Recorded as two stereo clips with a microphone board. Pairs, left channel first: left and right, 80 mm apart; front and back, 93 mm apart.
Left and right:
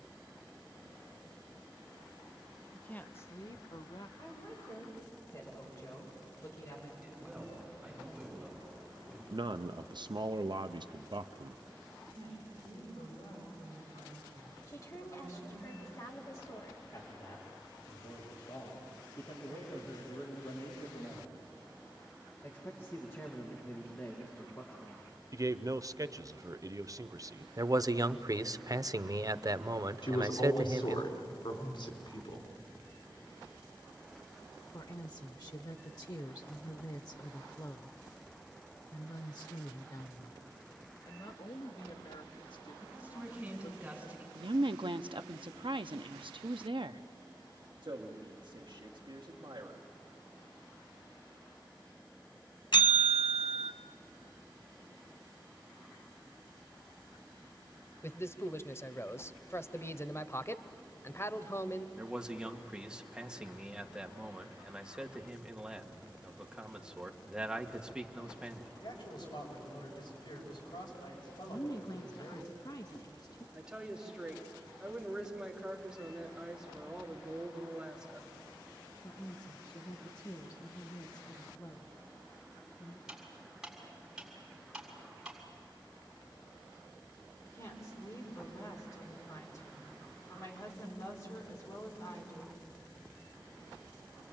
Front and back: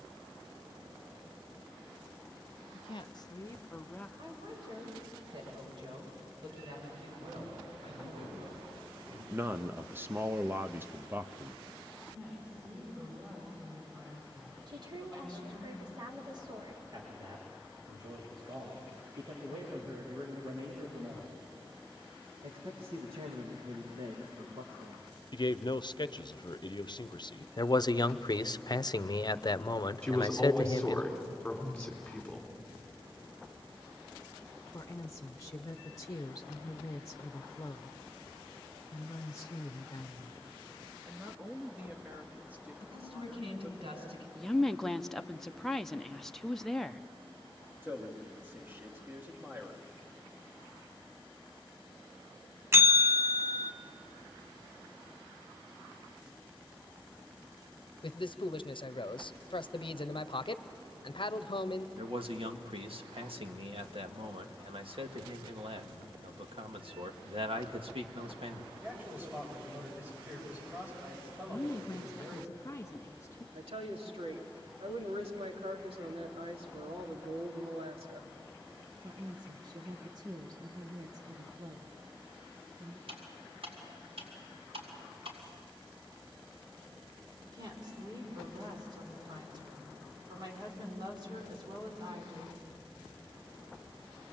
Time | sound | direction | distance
2.7 | a woman speaking | 15° left | 0.9 m
4.2 | a woman speaking | 140° left | 6.5 m
7.0 | a man speaking | straight behind | 9.5 m
9.3 | a man speaking | 115° right | 0.6 m
12.0 | a woman speaking | 105° left | 8 m
14.7 | a woman speaking | 140° left | 3.5 m
16.9 | a man speaking | 135° left | 3.5 m
22.4 | a man speaking | 150° left | 2.5 m
25.3 | a man speaking | 40° right | 0.8 m
27.6 | a man speaking | 45° right | 0.7 m
30.0 | a man speaking | 80° left | 4 m
34.7 | a woman speaking | 55° left | 1.0 m
41.0 | a woman speaking | 105° left | 1.8 m
42.8 | a woman speaking | 165° right | 6.5 m
44.4 | a woman speaking | 85° right | 0.8 m
47.8 | a man speaking | 115° right | 2.0 m
52.7 | a bell | 115° left | 1.2 m
58.0 | a man speaking | 30° left | 0.8 m
62.0 | a man speaking | 170° right | 1.6 m
68.8 | a man speaking | 110° left | 6 m
71.4 | a woman speaking | 55° left | 1.7 m
73.5 | a woman speaking | 170° right | 3 m
79.0 | a woman speaking | 130° left | 1.5 m
83.1 | cutlery clinking | 170° right | 6.5 m
87.4 | a woman speaking | 140° left | 5.5 m